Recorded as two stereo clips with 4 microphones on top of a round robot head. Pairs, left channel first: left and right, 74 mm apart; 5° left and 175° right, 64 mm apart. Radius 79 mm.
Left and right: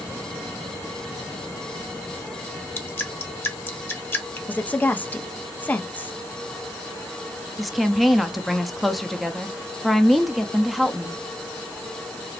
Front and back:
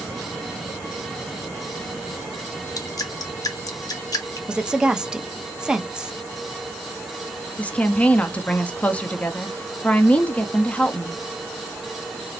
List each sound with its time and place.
2.8 s dripping: 30° left, 0.9 m
4.5 s a woman speaking: 125° left, 0.6 m
7.6 s a woman speaking: straight ahead, 0.6 m